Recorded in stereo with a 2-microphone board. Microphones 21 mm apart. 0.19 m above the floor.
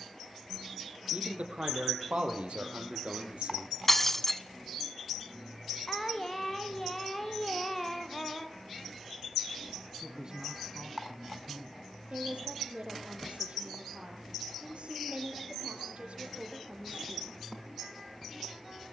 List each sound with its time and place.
1.1 s a man speaking: 75° right (ahead or behind), 5.5 m
3.9 s breaking glass: 10° left (ahead or behind), 0.8 m
5.9 s singing: 15° left (ahead or behind), 4 m
10.0 s a woman speaking: 40° right (ahead or behind), 1.7 m
12.1 s a woman speaking: 70° right (ahead or behind), 5 m